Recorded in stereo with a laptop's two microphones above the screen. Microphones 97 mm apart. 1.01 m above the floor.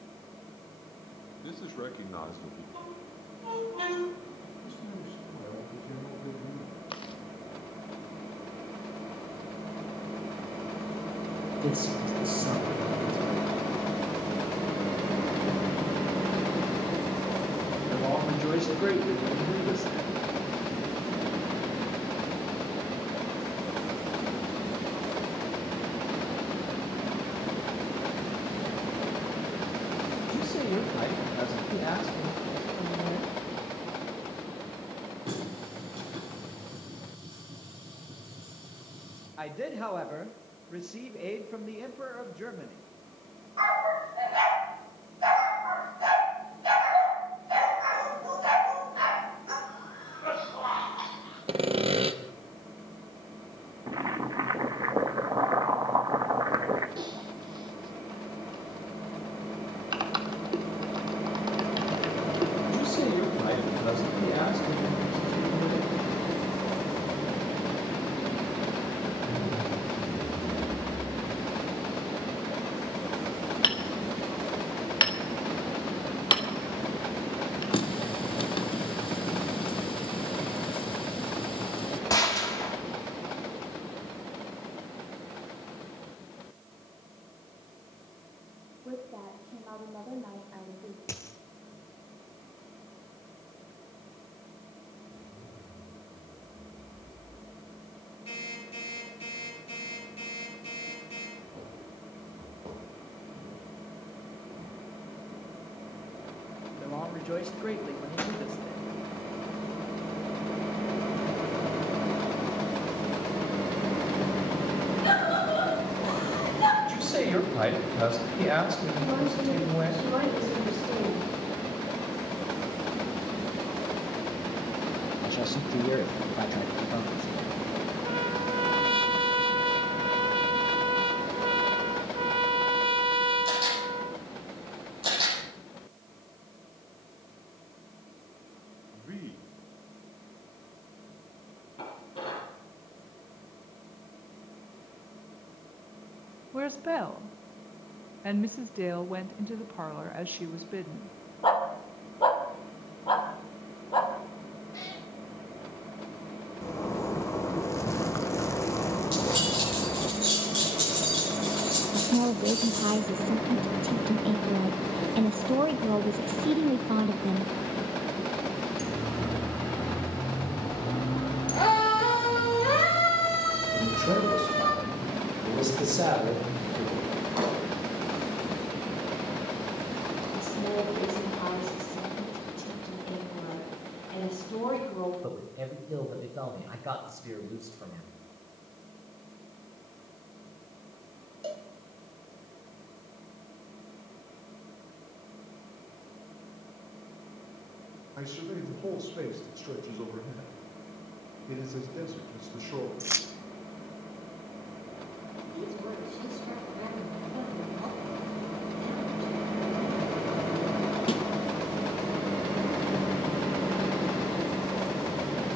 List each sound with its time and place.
1.4 s a man speaking: 55° left (ahead or behind), 2.0 m; by 2.6 s 20° left (ahead or behind), 1.3 m
2.7 s a squeak: 80° right, 3 m
4.6 s a man speaking: 85° left, 7 m
6.9 s chewing: 65° left (ahead or behind), 1.0 m
11.6 s a man speaking: 70° right (ahead or behind), 3 m
17.9 s a man speaking: 5° left (ahead or behind), 2.5 m
30.2 s a man speaking: 45° left (ahead or behind), 1.1 m
35.3 s a running tap: 80° right, 8.5 m
39.4 s a man speaking: 5° right (ahead or behind), 1.0 m
43.6 s a dog barking: 65° right (ahead or behind), 8 m
49.6 s a cough: 50° left (ahead or behind), 3 m
51.5 s sawing: 80° right, 0.7 m
53.9 s boiling: 40° right (ahead or behind), 0.9 m
57.0 s typing on a keyboard: 50° right (ahead or behind), 1.1 m
62.6 s a man speaking: 85° left, 9.5 m
69.1 s a zipper: 65° left (ahead or behind), 7.5 m
73.6 s hammering: 50° left (ahead or behind), 1.3 m
77.7 s a running tap: 65° left (ahead or behind), 0.7 m
82.1 s a gunshot: 35° left (ahead or behind), 1.4 m
88.8 s a woman speaking: 20° right (ahead or behind), 2.5 m
91.1 s a dropped coin: 30° left (ahead or behind), 1.1 m
95.1 s a zipper: 50° left (ahead or behind), 6 m
98.3 s an alarm clock: 90° left, 9.5 m
101.4 s footsteps: 80° right, 8.5 m; by 107.8 s 70° right (ahead or behind), 6 m
106.8 s a man speaking: 10° left (ahead or behind), 1.3 m
108.2 s a gunshot: 20° left (ahead or behind), 2 m
115.0 s a scream: 80° left, 9 m
116.8 s a man speaking: 10° right (ahead or behind), 4.5 m
119.0 s a woman speaking: 45° right (ahead or behind), 5.5 m
125.2 s a man speaking: 45° left (ahead or behind), 0.9 m
128.1 s a trumpet: 65° right (ahead or behind), 0.5 m
133.4 s a camera shutter: 75° right (ahead or behind), 9.5 m
138.9 s a man speaking: 25° right (ahead or behind), 1.5 m
141.8 s dishes clattering: 85° left, 9.5 m
146.5 s a woman speaking: 20° right (ahead or behind), 0.6 m
151.4 s a dog barking: 55° left (ahead or behind), 1.5 m
154.7 s a cat meowing: 35° left (ahead or behind), 1.6 m
156.6 s a zipper: 30° left (ahead or behind), 0.8 m
159.1 s keys jangling: 80° right, 9.5 m
161.9 s a woman speaking: 65° right (ahead or behind), 0.6 m
168.8 s a siren: 5° left (ahead or behind), 4 m; by 174.7 s 75° left (ahead or behind), 5 m
173.7 s a man speaking: 45° right (ahead or behind), 5.5 m
177.2 s a drawer: 60° right (ahead or behind), 4.5 m
180.3 s a woman speaking: 85° left, 9.5 m
185.2 s a man speaking: 35° right (ahead or behind), 4 m
191.4 s a cowbell: 70° right (ahead or behind), 1.7 m
198.2 s a man speaking: 40° right (ahead or behind), 5 m
203.0 s keys jangling: 25° right (ahead or behind), 0.9 m
205.4 s a woman speaking: 85° right, 6.5 m
211.1 s a snare drum: 65° left (ahead or behind), 1.4 m